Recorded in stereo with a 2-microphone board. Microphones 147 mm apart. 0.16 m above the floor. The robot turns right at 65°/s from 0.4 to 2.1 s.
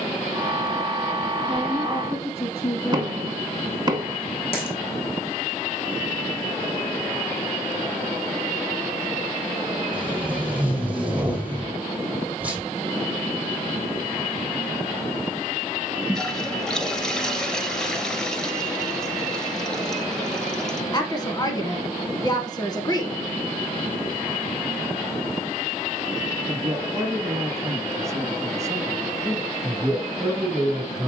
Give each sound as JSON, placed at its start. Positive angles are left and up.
{"t": 1.5, "sound": "a woman speaking", "azimuth_deg": -10, "distance_m": 4.0}
{"t": 2.9, "sound": "knocking", "side_deg": -30, "distance_m": 0.9}
{"t": 4.5, "sound": "a dropped coin", "side_deg": 40, "distance_m": 4.0}
{"t": 9.9, "sound": "tape being pulled", "side_deg": -10, "distance_m": 2.5}
{"t": 16.1, "sound": "a toilet flushing", "side_deg": 5, "distance_m": 1.2}
{"t": 20.9, "sound": "a woman speaking", "side_deg": 30, "distance_m": 1.2}
{"t": 26.5, "sound": "a man speaking", "side_deg": -20, "distance_m": 1.1}
{"t": 29.6, "sound": "a man speaking", "side_deg": 0, "distance_m": 4.5}